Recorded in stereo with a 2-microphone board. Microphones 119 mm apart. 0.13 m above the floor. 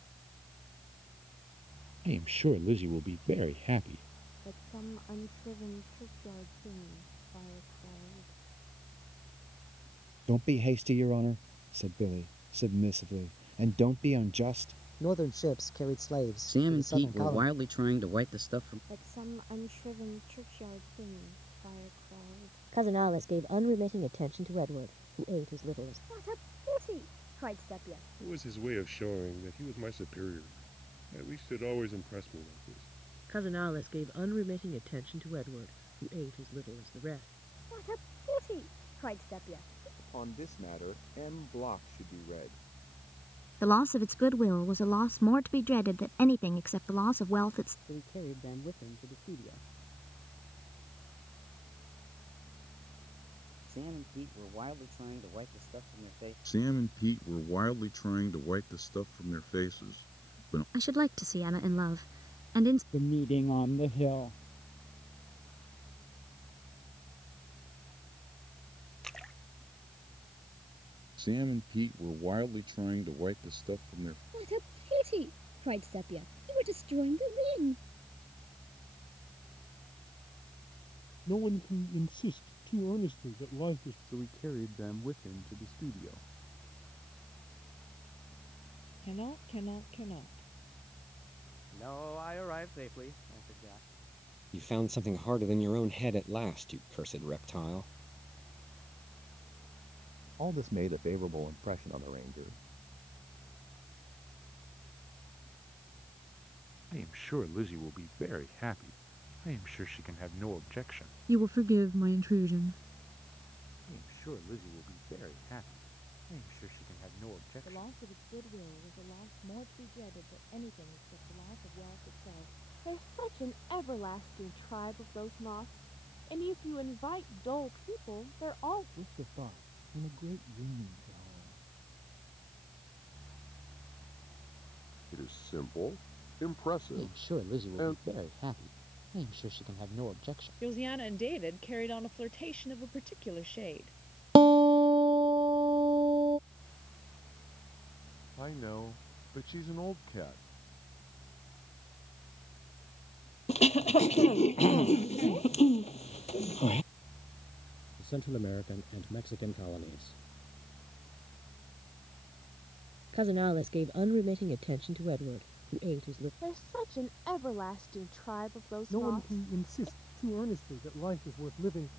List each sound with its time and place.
2.0 s a man speaking: 60° right (ahead or behind)
4.5 s a woman speaking: 35° left (ahead or behind)
10.3 s a man speaking: 65° right (ahead or behind)
15.0 s a man speaking: 30° left (ahead or behind)
16.5 s a man speaking: 40° right (ahead or behind)
18.9 s a woman speaking: 55° right (ahead or behind)
22.7 s a woman speaking: 70° right (ahead or behind)
26.1 s a woman speaking: 15° right (ahead or behind)
28.2 s a man speaking: centre (ahead or behind)
33.3 s a woman speaking: 10° right (ahead or behind)
37.7 s a woman speaking: 20° left (ahead or behind)
40.0 s a man speaking: 80° left
43.6 s a woman speaking: 20° left (ahead or behind)
47.9 s a man speaking: 60° left (ahead or behind)
53.7 s a man speaking: 50° right (ahead or behind)
56.5 s a man speaking: 35° left (ahead or behind)
60.7 s a woman speaking: 30° right (ahead or behind)
62.9 s a woman speaking: 65° left (ahead or behind)
69.0 s a splash: 5° left (ahead or behind)
71.2 s a man speaking: 40° right (ahead or behind)
74.3 s a woman speaking: 55° right (ahead or behind)
81.3 s a man speaking: 40° left (ahead or behind)
84.1 s a man speaking: 10° left (ahead or behind)
89.0 s a woman speaking: 60° left (ahead or behind)
91.7 s a man speaking: 10° left (ahead or behind)
94.5 s a man speaking: centre (ahead or behind)
100.4 s a man speaking: 80° right
106.9 s a man speaking: centre (ahead or behind)
111.3 s a woman speaking: 25° right (ahead or behind)
113.9 s a man speaking: 25° left (ahead or behind)
117.7 s a woman speaking: 80° left
122.8 s a woman speaking: 40° left (ahead or behind)
129.0 s a man speaking: 80° right
135.1 s a man speaking: 35° left (ahead or behind)
136.9 s a man speaking: 40° right (ahead or behind)
140.6 s a woman speaking: 10° left (ahead or behind)
144.3 s a guitar: 45° right (ahead or behind)
148.4 s a man speaking: 35° left (ahead or behind)
153.5 s throat clearing: 70° left (ahead or behind)
158.0 s a man speaking: 45° left (ahead or behind)
163.1 s a woman speaking: 55° right (ahead or behind)
166.4 s a woman speaking: 10° left (ahead or behind)
168.9 s a man speaking: 30° left (ahead or behind)